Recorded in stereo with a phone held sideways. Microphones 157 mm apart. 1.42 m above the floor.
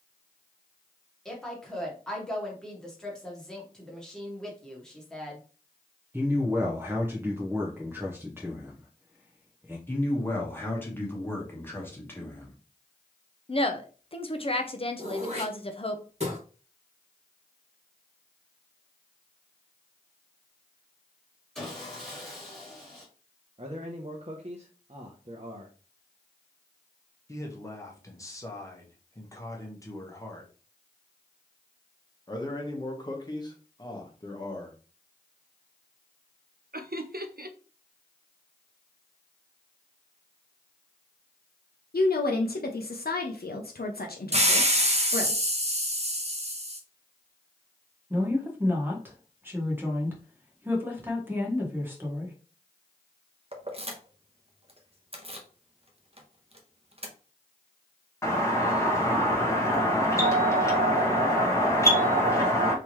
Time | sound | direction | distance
1.2 | a woman speaking | 5° left (ahead or behind) | 1.3 m
6.1 | a man speaking | 15° right (ahead or behind) | 0.7 m
9.9 | a man speaking | 15° left (ahead or behind) | 1.3 m
13.5 | a woman speaking | 35° left (ahead or behind) | 0.6 m
15.0 | throat clearing | 45° right (ahead or behind) | 1.2 m
21.6 | sawing | 5° left (ahead or behind) | 1.6 m
23.6 | a man speaking | 45° right (ahead or behind) | 0.6 m
27.3 | a man speaking | 20° left (ahead or behind) | 1.0 m
32.3 | a man speaking | 25° left (ahead or behind) | 1.1 m
36.7 | laughter | 75° right (ahead or behind) | 0.5 m
41.9 | a woman speaking | 75° left (ahead or behind) | 0.6 m
44.3 | a hiss | 40° right (ahead or behind) | 0.6 m
48.1 | a woman speaking | 15° right (ahead or behind) | 1.2 m
53.5 | keys jangling | 40° right (ahead or behind) | 0.7 m
58.2 | a doorbell | 20° left (ahead or behind) | 1.0 m